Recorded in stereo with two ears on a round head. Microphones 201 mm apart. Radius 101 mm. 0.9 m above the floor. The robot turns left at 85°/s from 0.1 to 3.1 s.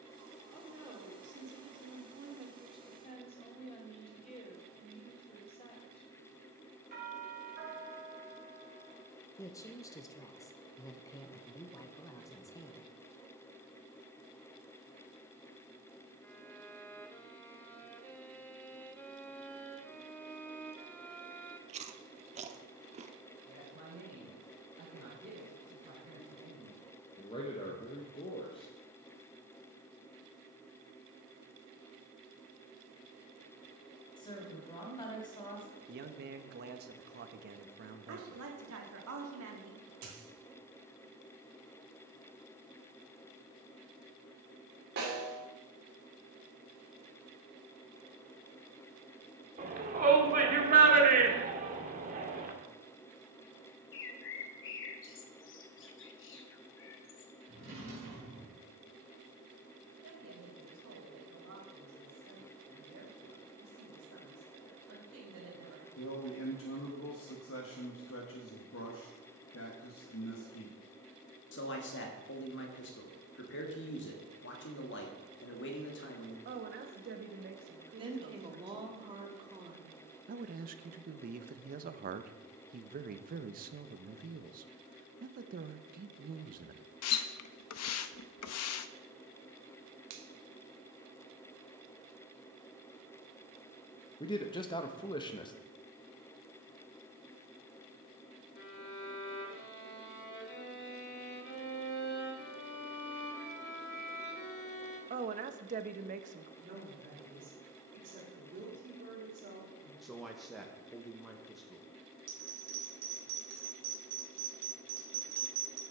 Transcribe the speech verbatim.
Oh no, since it was an employment which depends only on me to give and you to accept. The accused is dressed with a pair of blue white gloves in his hand. That's my name. I cannot give it since my parents forbid me. And right at our very doors. Served with wrong butter sauce. The young man glanced at the clock again and frowned deeply. I should like to die for all humanity. Only humanity! Eliot had been told that Galata was in Senate, and therefore the single son of Senate, a king that had never had. Till the interminable succession of stretches of brush, cactus, and mesquite. So I sat, holding my pistol, prepared to use it, watching the light, and awaiting the time when... Oh, and ask Debbie to make some cookie Then came the long, hard climb. I would ask you to believe that he has a heart he very, very seldom reveals, and that there are deep wounds in it. We did it just out of foolishness. Oh, and ask Debbie to make some... No, that is, except the guilty bird itself. So I sat, holding my pistol.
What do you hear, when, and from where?
0.5 s a woman speaking: 10° left, 2.5 m; by 6.1 s 150° left, 2.5 m
6.9 s a doorbell: 40° right (ahead or behind), 4.5 m
9.4 s a woman speaking: 15° left (ahead or behind), 0.7 m
16.2 s a violin: 10° left (ahead or behind), 0.7 m
21.7 s chewing: 30° right (ahead or behind), 0.6 m
23.5 s a man speaking: 25° right (ahead or behind), 3.5 m
27.2 s a man speaking: 25° left (ahead or behind), 1.0 m
34.2 s a woman speaking: 20° left (ahead or behind), 3 m
35.9 s a man speaking: 45° right (ahead or behind), 0.9 m
38.1 s a woman speaking: 70° right (ahead or behind), 2 m
40.0 s a dropped coin: 70° right (ahead or behind), 2.5 m
45.0 s a snare drum: 50° right (ahead or behind), 3.5 m
49.6 s a shout: 40° right (ahead or behind), 2 m
53.9 s a bird: 55° left (ahead or behind), 0.8 m
57.5 s a drawer: 30° right (ahead or behind), 5.5 m
60.0 s a woman speaking: 65° right (ahead or behind), 4.5 m
66.0 s a man speaking: 65° left (ahead or behind), 1.2 m
71.5 s a man speaking: 55° left (ahead or behind), 1.5 m
76.5 s a woman speaking: 45° right (ahead or behind), 0.9 m
78.0 s a woman speaking: 20° right (ahead or behind), 1.5 m
80.3 s a man speaking: 40° right (ahead or behind), 0.6 m
87.0 s a splash: 80° left, 0.5 m
90.1 s a finger snap: 60° right (ahead or behind), 1.4 m
94.2 s a man speaking: 20° left (ahead or behind), 0.7 m
98.6 s a violin: 55° left (ahead or behind), 2.5 m
105.1 s a woman speaking: 35° right (ahead or behind), 0.7 m
106.6 s a woman speaking: 35° right (ahead or behind), 3 m
110.0 s a man speaking: centre (ahead or behind), 0.8 m
112.3 s a bell: 80° right, 2.5 m